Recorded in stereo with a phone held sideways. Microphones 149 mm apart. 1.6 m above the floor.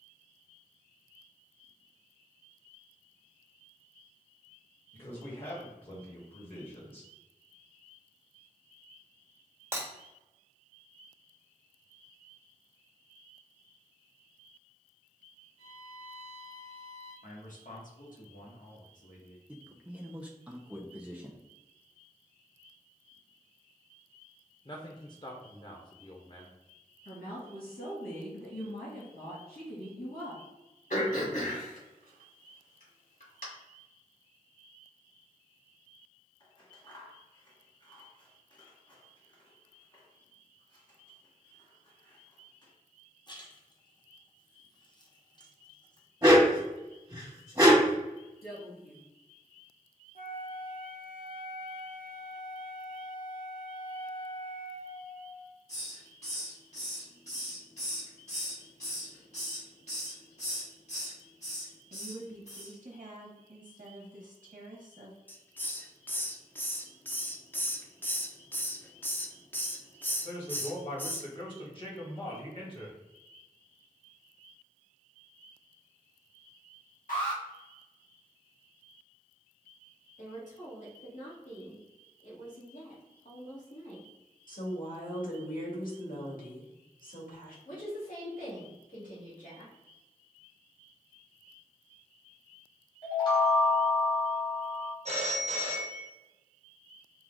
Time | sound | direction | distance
4.9 | a man speaking | 35° left (ahead or behind) | 1.6 m
9.7 | breaking glass | 15° right (ahead or behind) | 1.4 m
15.6 | a violin | 50° left (ahead or behind) | 1.9 m
17.2 | a man speaking | 65° left (ahead or behind) | 1.4 m
19.5 | a man speaking | 10° right (ahead or behind) | 0.6 m
24.6 | a man speaking | 35° left (ahead or behind) | 0.7 m
27.1 | a woman speaking | 80° left | 2.5 m
30.9 | throat clearing | 65° left (ahead or behind) | 2 m
36.4 | scissors | 30° left (ahead or behind) | 1.9 m
43.3 | a splash | 30° left (ahead or behind) | 0.8 m
46.2 | a dog barking | 25° right (ahead or behind) | 1.5 m
48.4 | a woman speaking | 80° left | 2.5 m
50.1 | a flute | 75° left (ahead or behind) | 0.6 m
55.7 | a hiss | 50° left (ahead or behind) | 2.5 m
61.9 | a woman speaking | 60° right (ahead or behind) | 1.1 m
65.3 | a hiss | 15° left (ahead or behind) | 0.5 m
70.2 | a man speaking | 35° left (ahead or behind) | 1.8 m
77.1 | an alarm | 65° left (ahead or behind) | 2 m
80.2 | a woman speaking | 55° left (ahead or behind) | 1.7 m
84.5 | a woman speaking | 70° left (ahead or behind) | 2 m
87.7 | a woman speaking | 65° left (ahead or behind) | 2 m
93.0 | a chime | 30° left (ahead or behind) | 1.2 m
95.0 | a phone ringing | 45° right (ahead or behind) | 0.8 m